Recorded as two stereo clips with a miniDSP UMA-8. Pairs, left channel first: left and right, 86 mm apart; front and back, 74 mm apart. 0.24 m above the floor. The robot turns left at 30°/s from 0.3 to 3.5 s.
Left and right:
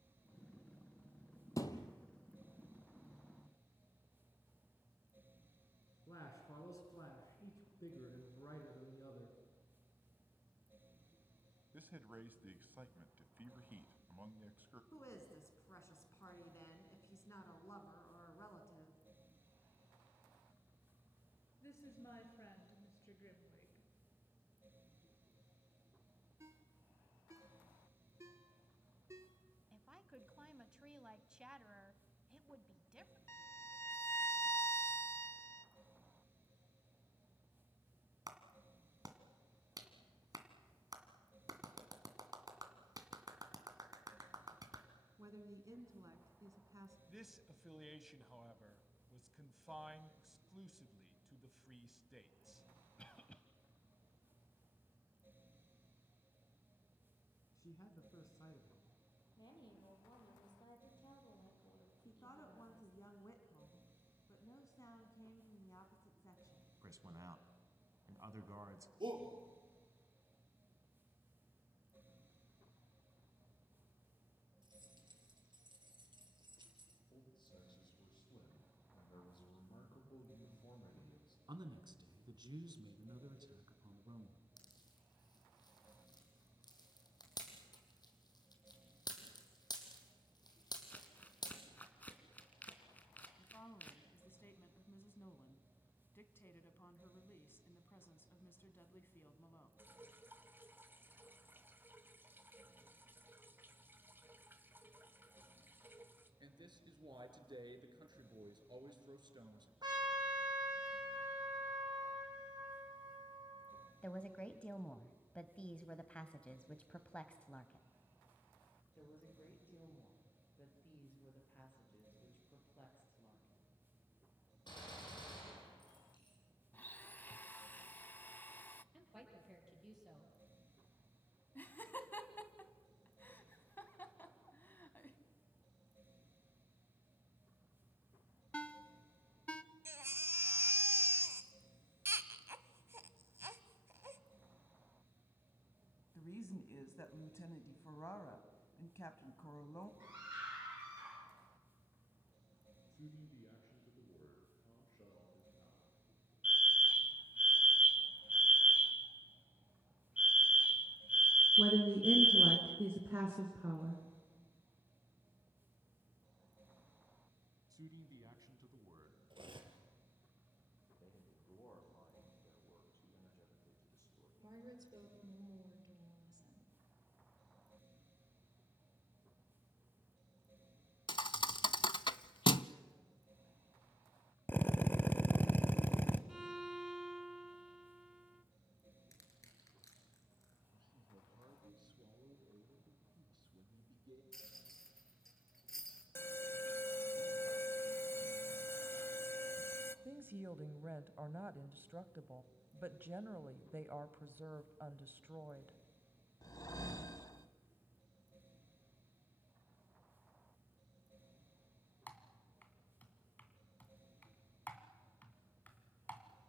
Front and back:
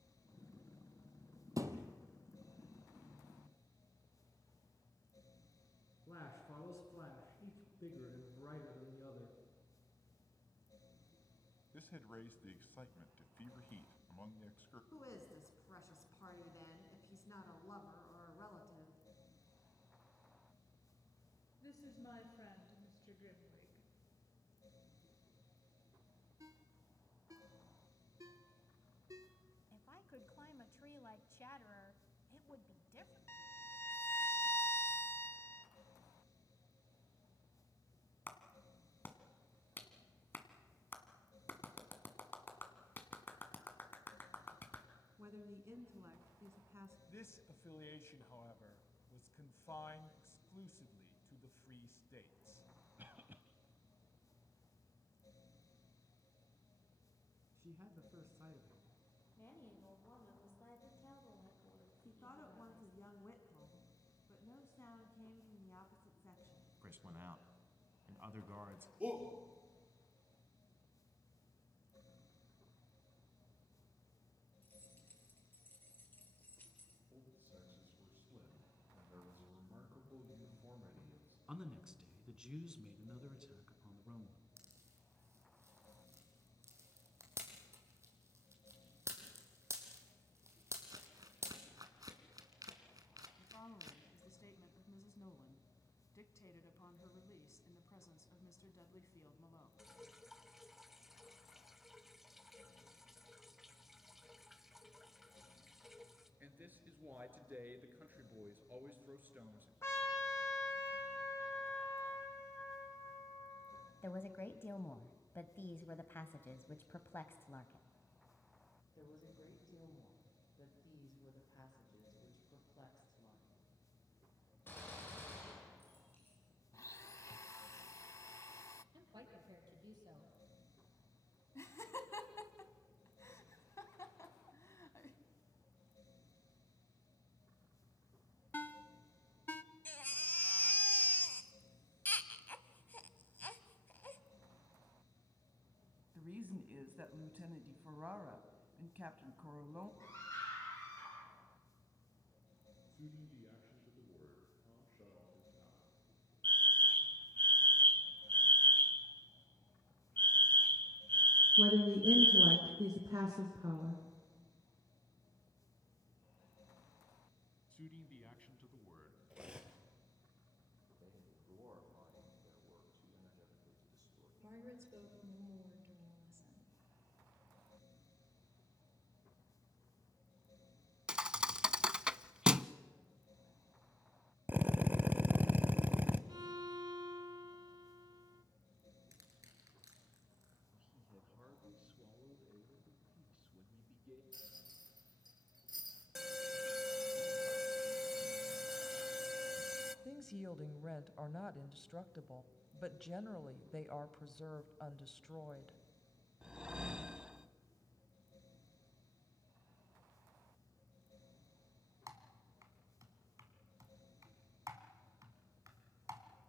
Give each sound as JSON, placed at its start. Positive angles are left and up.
{"t": 1.6, "sound": "a thud", "azimuth_deg": 140, "distance_m": 1.6}
{"t": 6.1, "sound": "a man speaking", "azimuth_deg": 45, "distance_m": 4.0}
{"t": 11.7, "sound": "a man speaking", "azimuth_deg": -40, "distance_m": 1.2}
{"t": 14.9, "sound": "a woman speaking", "azimuth_deg": 40, "distance_m": 3.0}
{"t": 21.6, "sound": "a woman speaking", "azimuth_deg": 35, "distance_m": 5.0}
{"t": 26.4, "sound": "a ringtone", "azimuth_deg": -145, "distance_m": 2.0}
{"t": 29.7, "sound": "a woman speaking", "azimuth_deg": -15, "distance_m": 1.2}
{"t": 33.3, "sound": "a violin", "azimuth_deg": 40, "distance_m": 0.7}
{"t": 38.3, "sound": "a clap", "azimuth_deg": -60, "distance_m": 2.0}
{"t": 45.2, "sound": "a woman speaking", "azimuth_deg": -135, "distance_m": 3.0}
{"t": 47.1, "sound": "a man speaking", "azimuth_deg": -5, "distance_m": 1.1}
{"t": 53.0, "sound": "a cough", "azimuth_deg": 155, "distance_m": 1.2}
{"t": 57.5, "sound": "a man speaking", "azimuth_deg": 135, "distance_m": 2.0}
{"t": 59.4, "sound": "a woman speaking", "azimuth_deg": 60, "distance_m": 6.0}
{"t": 62.0, "sound": "a woman speaking", "azimuth_deg": 45, "distance_m": 2.0}
{"t": 66.8, "sound": "a man speaking", "azimuth_deg": -130, "distance_m": 2.0}
{"t": 69.0, "sound": "a shout", "azimuth_deg": -110, "distance_m": 4.5}
{"t": 74.6, "sound": "keys jangling", "azimuth_deg": -60, "distance_m": 4.5}
{"t": 77.1, "sound": "a man speaking", "azimuth_deg": 120, "distance_m": 8.0}
{"t": 81.5, "sound": "a man speaking", "azimuth_deg": -100, "distance_m": 3.0}
{"t": 84.6, "sound": "a pop", "azimuth_deg": 130, "distance_m": 3.5}
{"t": 90.9, "sound": "crumpling", "azimuth_deg": 160, "distance_m": 2.0}
{"t": 93.4, "sound": "a woman speaking", "azimuth_deg": 35, "distance_m": 1.8}
{"t": 99.8, "sound": "dripping", "azimuth_deg": -100, "distance_m": 1.4}
{"t": 106.4, "sound": "a man speaking", "azimuth_deg": -115, "distance_m": 3.5}
{"t": 109.8, "sound": "a trumpet", "azimuth_deg": -55, "distance_m": 5.5}
{"t": 114.0, "sound": "a woman speaking", "azimuth_deg": 25, "distance_m": 1.1}
{"t": 119.0, "sound": "a woman speaking", "azimuth_deg": 25, "distance_m": 5.5}
{"t": 124.7, "sound": "a gunshot", "azimuth_deg": 60, "distance_m": 6.5}
{"t": 126.7, "sound": "a blender", "azimuth_deg": 30, "distance_m": 0.5}
{"t": 128.9, "sound": "a woman speaking", "azimuth_deg": -175, "distance_m": 7.5}
{"t": 131.6, "sound": "laughter", "azimuth_deg": 30, "distance_m": 2.0}
{"t": 138.5, "sound": "a ringtone", "azimuth_deg": 30, "distance_m": 0.9}
{"t": 139.8, "sound": "a baby crying", "azimuth_deg": -50, "distance_m": 1.0}
{"t": 146.2, "sound": "a woman speaking", "azimuth_deg": 130, "distance_m": 1.6}
{"t": 150.0, "sound": "a scream", "azimuth_deg": -35, "distance_m": 5.5}
{"t": 152.9, "sound": "a man speaking", "azimuth_deg": 45, "distance_m": 4.0}
{"t": 156.4, "sound": "a fire alarm", "azimuth_deg": -30, "distance_m": 2.5}
{"t": 161.6, "sound": "a woman speaking", "azimuth_deg": -150, "distance_m": 2.5}
{"t": 167.7, "sound": "a man speaking", "azimuth_deg": -70, "distance_m": 2.0}
{"t": 169.3, "sound": "cutlery clinking", "azimuth_deg": -105, "distance_m": 3.0}
{"t": 171.0, "sound": "a man speaking", "azimuth_deg": 150, "distance_m": 7.0}
{"t": 174.4, "sound": "a woman speaking", "azimuth_deg": -130, "distance_m": 5.5}
{"t": 181.1, "sound": "a thud", "azimuth_deg": 105, "distance_m": 0.5}
{"t": 184.5, "sound": "a drill", "azimuth_deg": 140, "distance_m": 0.9}
{"t": 186.3, "sound": "a violin", "azimuth_deg": -170, "distance_m": 0.7}
{"t": 189.1, "sound": "crushing", "azimuth_deg": 140, "distance_m": 4.0}
{"t": 190.7, "sound": "a man speaking", "azimuth_deg": -105, "distance_m": 3.5}
{"t": 194.3, "sound": "a rattle", "azimuth_deg": 175, "distance_m": 3.0}
{"t": 196.2, "sound": "an alarm", "azimuth_deg": 105, "distance_m": 0.7}
{"t": 200.1, "sound": "a woman speaking", "azimuth_deg": -80, "distance_m": 1.0}
{"t": 206.4, "sound": "a whoosh", "azimuth_deg": 105, "distance_m": 0.9}
{"t": 212.1, "sound": "typing on a keyboard", "azimuth_deg": 155, "distance_m": 2.0}